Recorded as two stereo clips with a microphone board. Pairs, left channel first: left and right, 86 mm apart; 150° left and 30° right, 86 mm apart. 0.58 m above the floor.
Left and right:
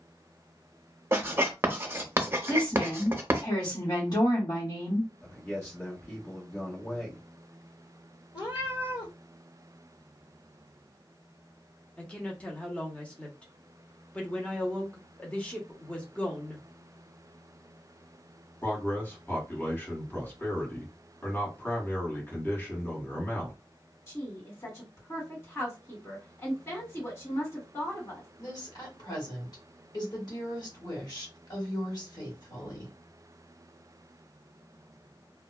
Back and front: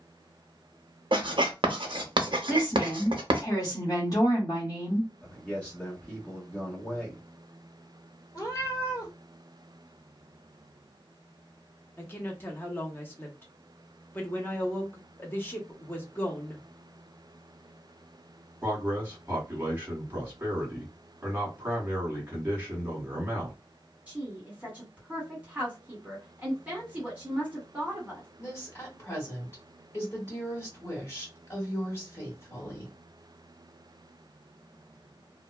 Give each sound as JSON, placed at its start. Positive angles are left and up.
{"t": 1.1, "sound": "writing", "azimuth_deg": -25, "distance_m": 0.6}
{"t": 2.5, "sound": "a woman speaking", "azimuth_deg": 120, "distance_m": 1.2}
{"t": 5.2, "sound": "a man speaking", "azimuth_deg": 100, "distance_m": 1.3}
{"t": 8.3, "sound": "a cat meowing", "azimuth_deg": 110, "distance_m": 1.2}
{"t": 12.0, "sound": "a woman speaking", "azimuth_deg": 145, "distance_m": 0.8}
{"t": 18.6, "sound": "a man speaking", "azimuth_deg": 30, "distance_m": 1.4}
{"t": 24.1, "sound": "a woman speaking", "azimuth_deg": 40, "distance_m": 1.6}
{"t": 28.4, "sound": "a woman speaking", "azimuth_deg": 100, "distance_m": 1.4}